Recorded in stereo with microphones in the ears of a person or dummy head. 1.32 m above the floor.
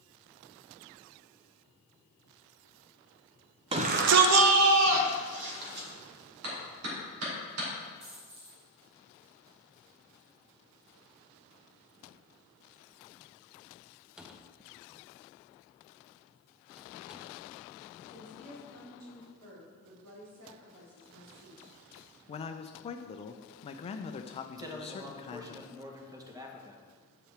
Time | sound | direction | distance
3.7 | a shout | 40° right (ahead or behind) | 0.7 m
6.4 | a clap | 80° right | 2.5 m
8.0 | a dropped coin | 40° right (ahead or behind) | 2.0 m
14.2 | a cupboard door | centre (ahead or behind) | 0.5 m
18.1 | a woman speaking | 85° right | 3 m
22.3 | a man speaking | 25° left (ahead or behind) | 0.5 m
24.6 | a man speaking | 10° right (ahead or behind) | 1.0 m